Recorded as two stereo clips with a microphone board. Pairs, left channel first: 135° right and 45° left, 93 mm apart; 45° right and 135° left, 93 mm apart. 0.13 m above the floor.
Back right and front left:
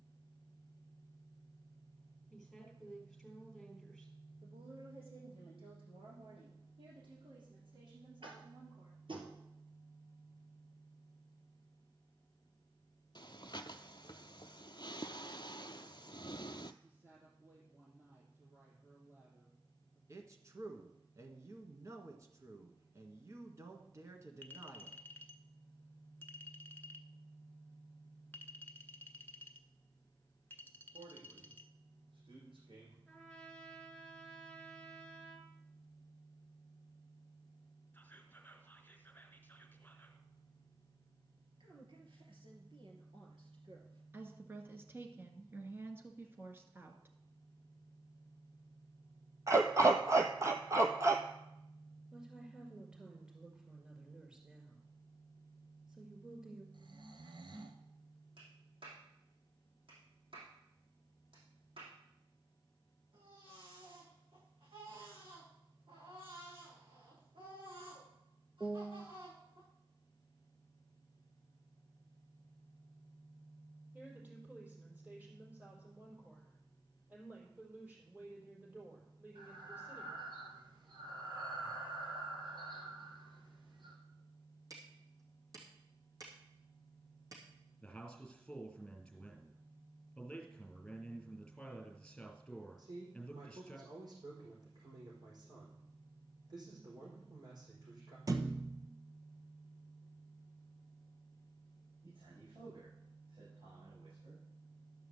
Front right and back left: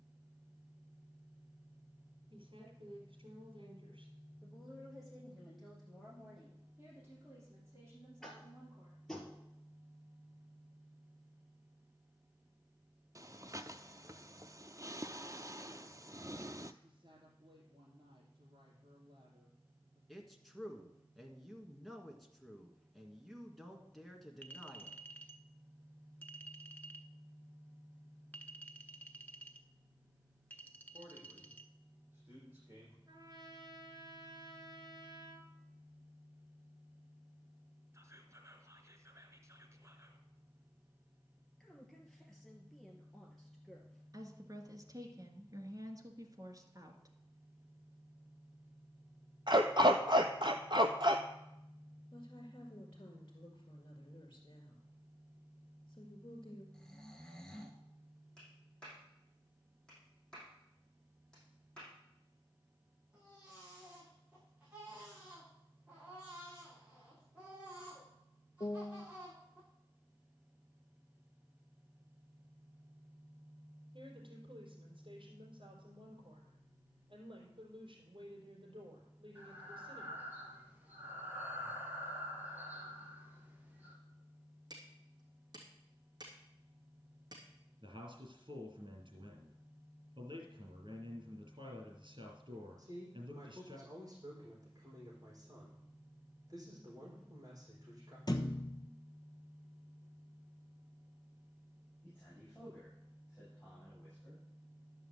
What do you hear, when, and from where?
2.3 s a woman speaking: 135° left, 4 m
4.4 s a woman speaking: 45° left, 6.5 m
6.8 s a woman speaking: 65° left, 6 m
8.2 s tapping: 40° left, 2.0 m
13.2 s breathing: 170° right, 0.5 m
16.8 s a woman speaking: 100° left, 3 m
20.1 s a man speaking: 45° left, 1.5 m
24.4 s a clink: 95° right, 0.8 m
30.9 s a man speaking: 65° left, 7 m
33.1 s a trumpet: 140° left, 2.5 m
37.9 s whispering: 170° left, 1.5 m
41.6 s a woman speaking: 45° left, 3 m
44.1 s a woman speaking: 105° left, 1.6 m
49.5 s a dog barking: 100° left, 1.2 m
52.1 s a woman speaking: 30° right, 1.9 m
56.7 s snoring: 40° left, 1.3 m
58.4 s a clap: 35° left, 6 m
63.1 s a baby crying: 55° left, 6.5 m
68.6 s a piano: 35° right, 0.8 m
73.9 s a woman speaking: 115° left, 3.5 m
79.3 s breathing: 65° left, 2.5 m
84.7 s hammering: 95° left, 3 m
87.8 s a man speaking: 140° left, 2.5 m
92.8 s a man speaking: 80° left, 5 m
98.3 s a thud: 5° right, 1.1 m
102.0 s a man speaking: 25° left, 6.5 m